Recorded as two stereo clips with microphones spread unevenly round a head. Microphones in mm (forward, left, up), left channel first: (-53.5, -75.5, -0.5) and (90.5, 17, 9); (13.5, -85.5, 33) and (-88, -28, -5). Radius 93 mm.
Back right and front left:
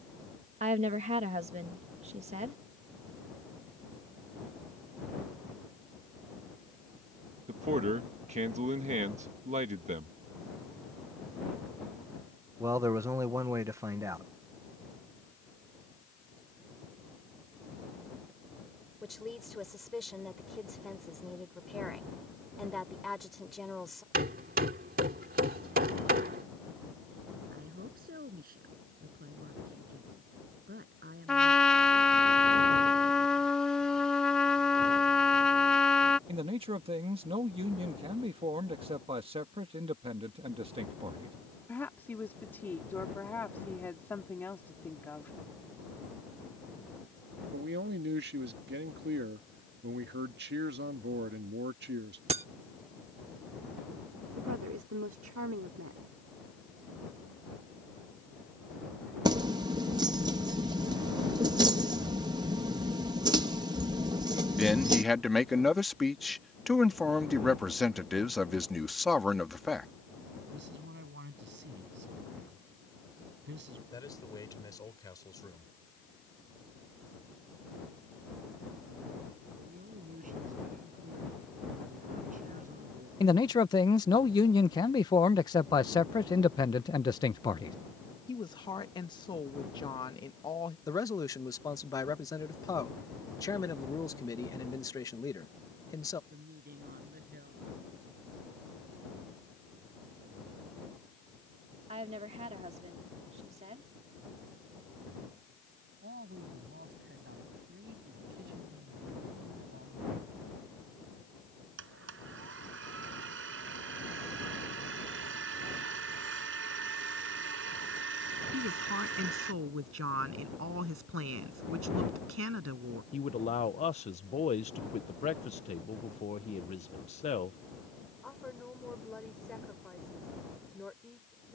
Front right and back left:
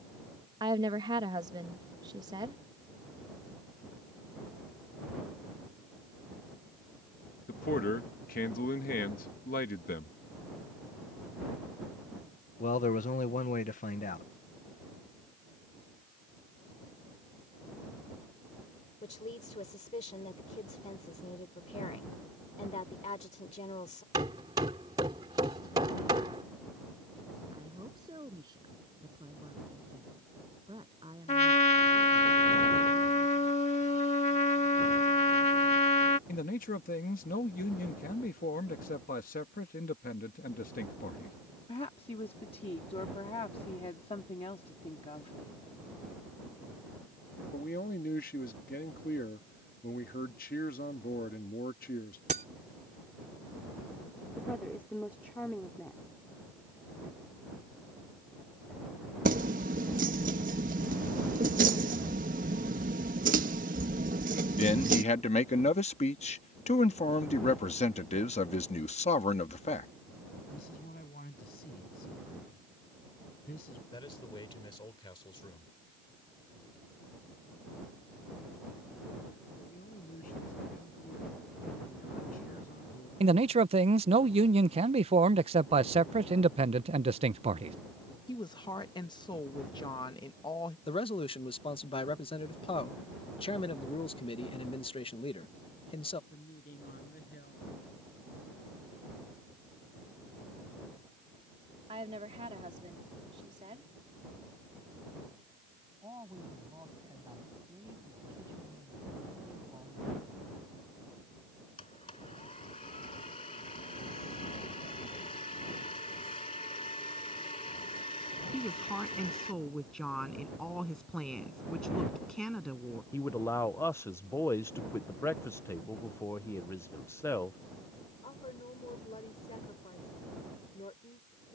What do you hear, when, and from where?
0.6 s a woman speaking: 90° left
7.5 s a man speaking: 15° right
12.6 s a man speaking: 40° right
19.0 s a woman speaking: 55° right
24.1 s hammering: 80° left
27.5 s a woman speaking: 80° left
31.3 s a trumpet: 60° right
36.3 s a man speaking: 25° right
41.7 s a woman speaking: 70° right
47.5 s a man speaking: 10° left
52.3 s breaking glass: 90° left
54.4 s a woman speaking: 55° left
59.2 s keys jangling: 100° left
64.6 s a man speaking: 55° right
70.5 s a man speaking: 15° left
73.9 s a man speaking: 80° right
79.6 s a man speaking: 10° right
83.2 s a man speaking: 145° left
88.3 s a woman speaking: 80° right
90.9 s a man speaking: 75° right
96.3 s a woman speaking: straight ahead
101.9 s a woman speaking: 95° left
106.0 s a man speaking: 75° left
111.8 s a blender: 30° left
118.5 s a woman speaking: 55° left
123.1 s a man speaking: 110° right
128.2 s a woman speaking: 60° right